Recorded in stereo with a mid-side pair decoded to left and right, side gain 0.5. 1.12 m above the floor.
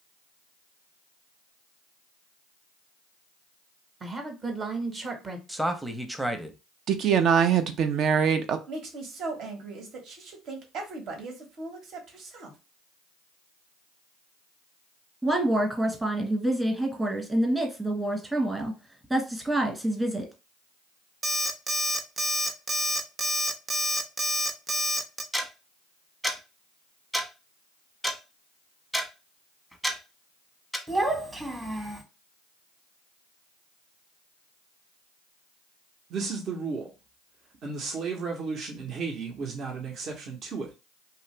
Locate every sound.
4.0 s a woman speaking: 40° right, 1.1 m
5.5 s a man speaking: 5° right, 0.7 m
6.9 s a woman speaking: 60° right, 0.6 m
8.7 s a woman speaking: 65° right, 1.2 m
15.2 s a woman speaking: 15° right, 1.2 m
21.2 s an alarm clock: 30° right, 0.6 m
25.3 s ticking: 5° right, 0.8 m
30.9 s a child speaking: 20° right, 1.1 m
36.1 s a man speaking: 60° right, 0.9 m